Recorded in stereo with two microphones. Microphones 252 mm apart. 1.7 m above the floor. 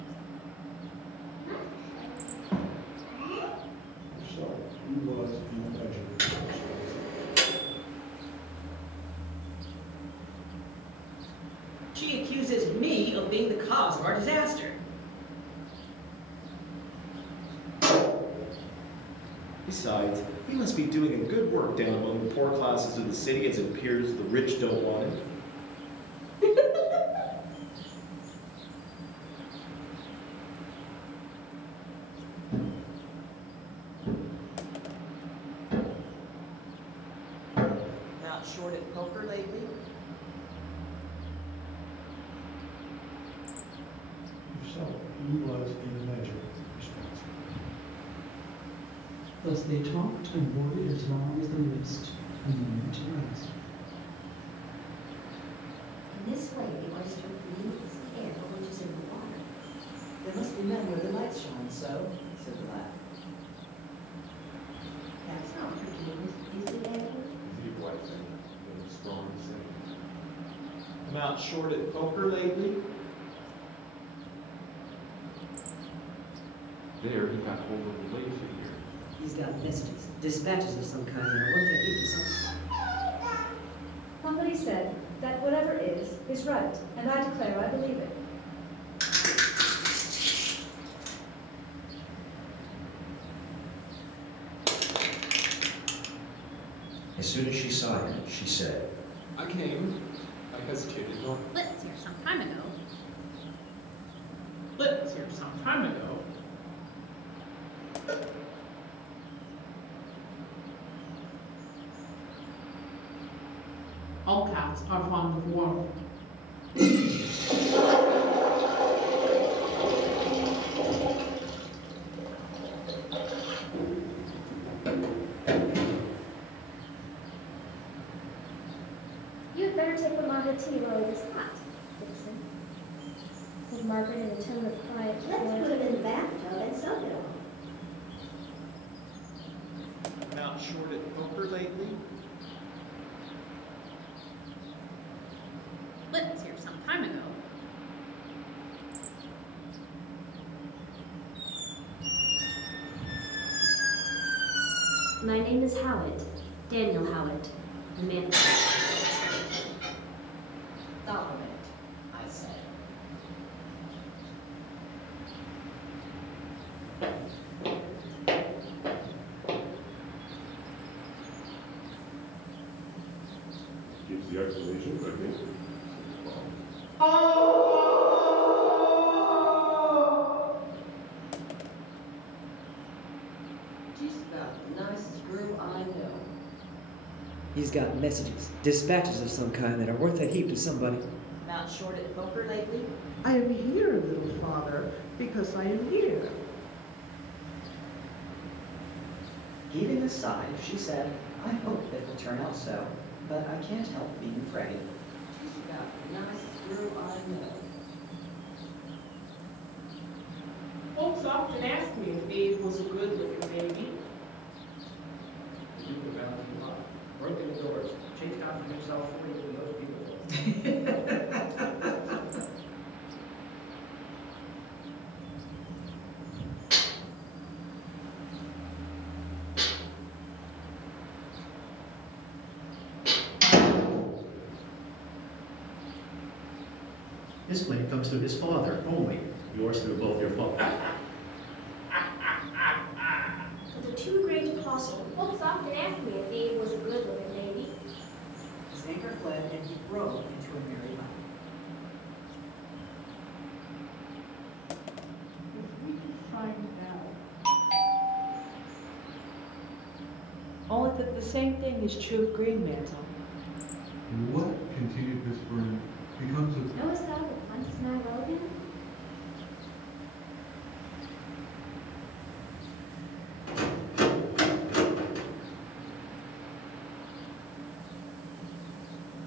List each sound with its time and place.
1.4 s a child speaking: 55° left (ahead or behind), 1.1 m; by 3.6 s 30° right (ahead or behind), 1.7 m
4.1 s a man speaking: 40° right (ahead or behind), 1.6 m
6.2 s a microwave: 75° right (ahead or behind), 2.5 m
11.9 s a man speaking: 55° right (ahead or behind), 1.1 m
17.8 s a door slam: 35° right (ahead or behind), 1.8 m
19.7 s a man speaking: 45° left (ahead or behind), 0.8 m
26.4 s a giggle: centre (ahead or behind), 1.5 m
32.5 s a thud: 20° right (ahead or behind), 1.6 m
38.2 s a man speaking: 15° right (ahead or behind), 0.6 m
44.5 s a man speaking: 5° left (ahead or behind), 2 m
49.4 s a woman speaking: 70° right (ahead or behind), 2.5 m
56.1 s a woman speaking: 55° right (ahead or behind), 2.5 m
60.2 s a man speaking: 5° left (ahead or behind), 1.2 m
65.2 s a woman speaking: 30° right (ahead or behind), 2 m
67.5 s a man speaking: 45° right (ahead or behind), 1.0 m
71.1 s a man speaking: 20° left (ahead or behind), 1.1 m
77.0 s a man speaking: 20° right (ahead or behind), 0.7 m
79.2 s a man speaking: 65° right (ahead or behind), 1.0 m
81.2 s singing: 25° right (ahead or behind), 1.7 m
84.2 s a woman speaking: 20° left (ahead or behind), 1.8 m
89.0 s a crack: 35° left (ahead or behind), 2 m
94.7 s crushing: 25° right (ahead or behind), 0.5 m
97.2 s a man speaking: 40° left (ahead or behind), 1.3 m
99.4 s a man speaking: 25° left (ahead or behind), 0.8 m
101.5 s a woman speaking: 60° right (ahead or behind), 0.5 m
104.8 s a woman speaking: 55° left (ahead or behind), 1.1 m
108.1 s a cowbell: 10° left (ahead or behind), 0.6 m
114.3 s a woman speaking: 60° left (ahead or behind), 1.3 m
116.8 s a toilet flushing: 15° right (ahead or behind), 0.8 m
123.7 s running footsteps: 25° right (ahead or behind), 2.0 m; by 126.1 s 5° right (ahead or behind), 2.5 m
129.5 s a woman speaking: 35° left (ahead or behind), 0.5 m
135.3 s a woman speaking: 30° right (ahead or behind), 1.7 m
140.3 s a man speaking: 45° right (ahead or behind), 0.6 m
146.1 s a woman speaking: 50° right (ahead or behind), 0.6 m
151.3 s a squeak: 15° right (ahead or behind), 2.5 m
155.2 s a woman speaking: 65° right (ahead or behind), 0.8 m
158.3 s breaking glass: 55° right (ahead or behind), 2 m
161.1 s a man speaking: 15° right (ahead or behind), 1.7 m
167.0 s footsteps: 25° right (ahead or behind), 1.8 m; by 169.6 s 10° right (ahead or behind), 2.5 m
173.8 s a man speaking: 10° right (ahead or behind), 0.6 m
177.0 s a scream: 50° right (ahead or behind), 1.4 m
183.9 s a woman speaking: 80° left, 1.1 m
187.6 s a man speaking: 35° right (ahead or behind), 0.5 m
191.4 s a man speaking: 15° right (ahead or behind), 0.8 m
193.2 s a woman speaking: 55° left (ahead or behind), 0.6 m
199.7 s a man speaking: centre (ahead or behind), 1.2 m
205.3 s a woman speaking: 40° left (ahead or behind), 1.8 m
210.9 s a woman speaking: 45° right (ahead or behind), 1.4 m
215.8 s a man speaking: 50° left (ahead or behind), 1.3 m
220.3 s a giggle: 75° left (ahead or behind), 2.5 m
226.7 s dishes clattering: 60° right (ahead or behind), 2.5 m
233.4 s a door slam: 35° right (ahead or behind), 1.0 m
237.5 s a man speaking: 70° right (ahead or behind), 1.1 m
240.6 s laughter: 65° right (ahead or behind), 1.8 m
243.7 s a woman speaking: 60° right (ahead or behind), 1.5 m
245.2 s a woman speaking: 35° right (ahead or behind), 1.0 m
248.7 s a man speaking: 10° left (ahead or behind), 1.4 m
255.5 s a woman speaking: 60° left (ahead or behind), 1.2 m
257.4 s a doorbell: 15° right (ahead or behind), 1.7 m
260.7 s a woman speaking: 20° right (ahead or behind), 0.6 m
264.1 s a man speaking: 85° left, 2.5 m
266.7 s a woman speaking: 55° right (ahead or behind), 1.5 m
273.5 s a rattle: 70° left (ahead or behind), 1.3 m